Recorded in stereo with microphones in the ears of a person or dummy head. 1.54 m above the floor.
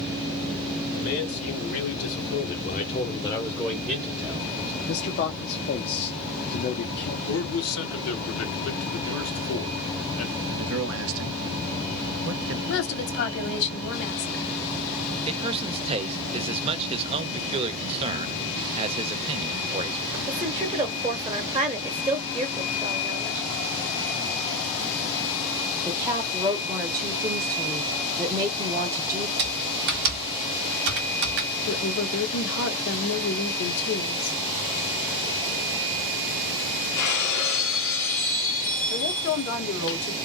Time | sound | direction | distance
0.9 | a man speaking | 85° left | 1.8 m
4.9 | a man speaking | 50° left (ahead or behind) | 0.7 m
7.3 | a man speaking | 85° left | 1.2 m
10.5 | a man speaking | 70° right (ahead or behind) | 0.8 m
12.7 | a woman speaking | 65° left (ahead or behind) | 1.3 m
15.2 | a man speaking | 30° right (ahead or behind) | 0.7 m
20.3 | a woman speaking | 25° right (ahead or behind) | 1.3 m
25.9 | a woman speaking | 20° right (ahead or behind) | 0.9 m
29.4 | typing on a keyboard | 60° right (ahead or behind) | 1.4 m
31.7 | a woman speaking | 80° left | 1.4 m
37.0 | breaking glass | 35° left (ahead or behind) | 2.0 m
38.9 | a woman speaking | 55° left (ahead or behind) | 1.5 m